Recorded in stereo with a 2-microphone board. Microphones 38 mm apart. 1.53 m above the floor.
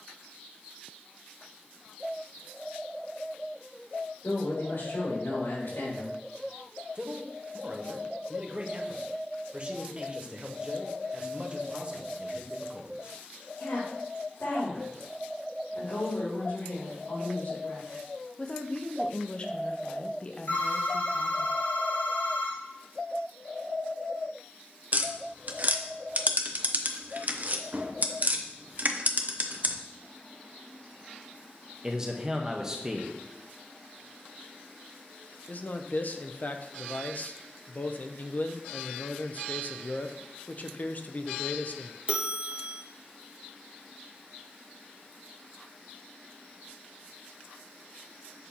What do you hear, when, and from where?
4.2 s a man speaking: 80° left, 3 m
7.0 s a man speaking: 30° right (ahead or behind), 1.0 m
13.6 s a woman speaking: 75° left (ahead or behind), 3 m
18.4 s a woman speaking: 30° left (ahead or behind), 0.8 m
20.5 s a phone ringing: 70° left (ahead or behind), 2.5 m
24.9 s tapping: 45° right (ahead or behind), 0.7 m
31.8 s a man speaking: 15° right (ahead or behind), 0.8 m
35.5 s a man speaking: 45° left (ahead or behind), 0.6 m
42.1 s a bell: 35° right (ahead or behind), 0.7 m